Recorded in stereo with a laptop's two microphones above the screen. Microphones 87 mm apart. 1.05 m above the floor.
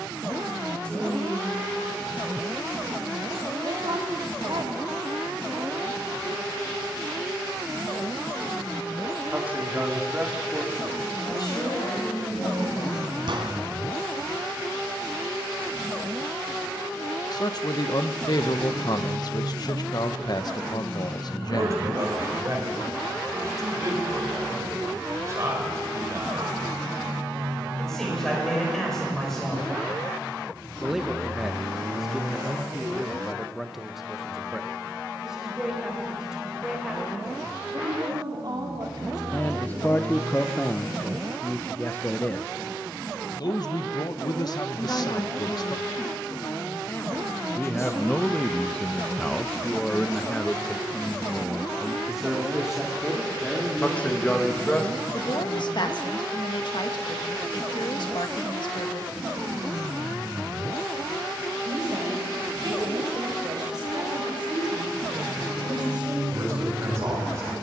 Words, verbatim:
Such were the unfavorable comments which Chichikov passed upon mortals in general. It seems I've made an ass of myself. The laborer commanded was giving an uncouth living by the grunting expressions of breath. And it's far too profound for me to guess what it is. Those we brought with us out of the south were troubled. We have no ladies in this house who are in the habit of coming home empty. Services set forth, carrying Tuxton Jolly Express. The door was fastened, and when they tried to open it, a furious barking was heard within. Reason, get in Express Express on the Tree Town. Please. Where's the prince office?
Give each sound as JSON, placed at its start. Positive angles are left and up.
{"t": 0.8, "sound": "a woman speaking", "side_deg": 10, "distance_m": 4.5}
{"t": 3.6, "sound": "a woman speaking", "side_deg": -60, "distance_m": 2.5}
{"t": 9.3, "sound": "a man speaking", "side_deg": -20, "distance_m": 1.9}
{"t": 11.2, "sound": "a woman speaking", "side_deg": 50, "distance_m": 6.0}
{"t": 13.3, "sound": "a gunshot", "side_deg": -70, "distance_m": 2.5}
{"t": 17.3, "sound": "a man speaking", "side_deg": 50, "distance_m": 0.8}
{"t": 21.6, "sound": "a man speaking", "side_deg": -35, "distance_m": 4.5}
{"t": 27.8, "sound": "a man speaking", "side_deg": 5, "distance_m": 5.5}
{"t": 30.8, "sound": "a man speaking", "side_deg": -5, "distance_m": 0.6}
{"t": 35.2, "sound": "a woman speaking", "side_deg": -5, "distance_m": 3.5}
{"t": 37.8, "sound": "a woman speaking", "side_deg": -50, "distance_m": 3.0}
{"t": 39.3, "sound": "a man speaking", "side_deg": 20, "distance_m": 0.8}
{"t": 43.4, "sound": "a man speaking", "side_deg": 50, "distance_m": 1.1}
{"t": 44.8, "sound": "a woman speaking", "side_deg": 35, "distance_m": 1.2}
{"t": 47.6, "sound": "a man speaking", "side_deg": 15, "distance_m": 0.8}
{"t": 52.1, "sound": "a man speaking", "side_deg": -5, "distance_m": 2.5}
{"t": 53.8, "sound": "a man speaking", "side_deg": 15, "distance_m": 1.6}
{"t": 55.1, "sound": "a woman speaking", "side_deg": 60, "distance_m": 1.6}
{"t": 61.6, "sound": "a woman speaking", "side_deg": -55, "distance_m": 4.5}
{"t": 66.3, "sound": "a man speaking", "side_deg": -35, "distance_m": 7.0}